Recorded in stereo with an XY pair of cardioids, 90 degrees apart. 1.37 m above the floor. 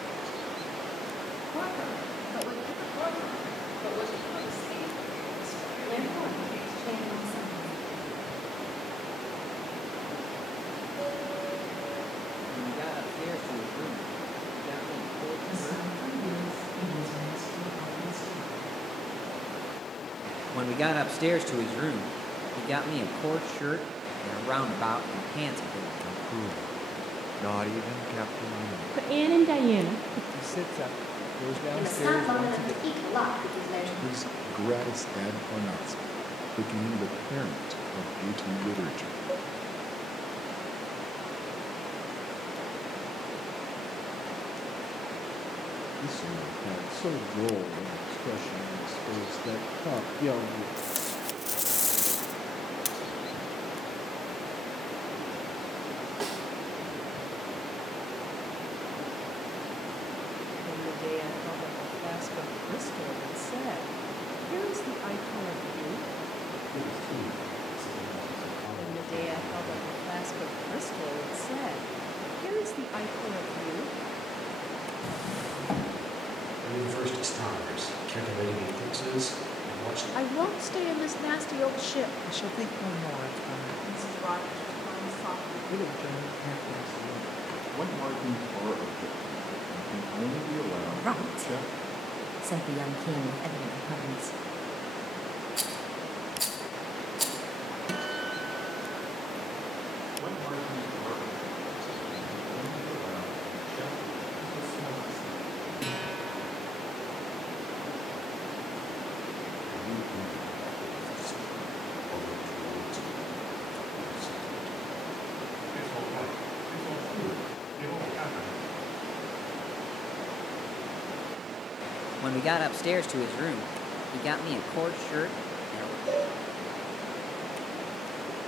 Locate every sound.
1.5 s a woman speaking: 25° left, 3 m
3.0 s a woman speaking: 55° left, 6.5 m
5.8 s a woman speaking: 25° left, 6 m
11.0 s a bell: 35° left, 5 m
12.5 s a man speaking: 5° left, 1.4 m
15.5 s a woman speaking: 15° right, 9 m
20.5 s a man speaking: straight ahead, 1.2 m
26.0 s a man speaking: 5° left, 0.7 m
28.9 s a woman speaking: 45° right, 0.8 m
30.3 s a man speaking: 30° left, 0.9 m
31.7 s a woman speaking: 60° left, 5 m
34.0 s a man speaking: 5° right, 1.3 m
39.3 s a cowbell: 15° right, 1.0 m
46.0 s a man speaking: 50° left, 1.0 m
50.8 s tape being pulled: 25° left, 1.0 m
56.2 s a snare drum: 35° right, 2.5 m
60.7 s a woman speaking: 15° right, 2.0 m
66.7 s a man speaking: 60° left, 3.5 m
68.8 s a woman speaking: 10° left, 1.5 m
75.0 s a drawer: 35° left, 3.5 m
76.7 s a man speaking: 50° right, 4 m
80.2 s a woman speaking: 65° left, 1.0 m
82.3 s a woman speaking: 35° left, 0.9 m
83.8 s a woman speaking: 15° left, 2.5 m
85.7 s a man speaking: 65° left, 1.5 m
87.7 s a man speaking: straight ahead, 2 m
90.9 s a woman speaking: 20° right, 1.3 m
95.6 s a rattle: straight ahead, 2.5 m
97.9 s a guitar: 15° right, 1.0 m
100.2 s a man speaking: 30° right, 7 m
105.8 s a guitar: 15° right, 3.5 m
109.7 s a man speaking: 55° left, 3 m
115.8 s a man speaking: 30° right, 7.5 m
122.2 s a man speaking: 60° left, 0.6 m
126.1 s a cowbell: 5° right, 10 m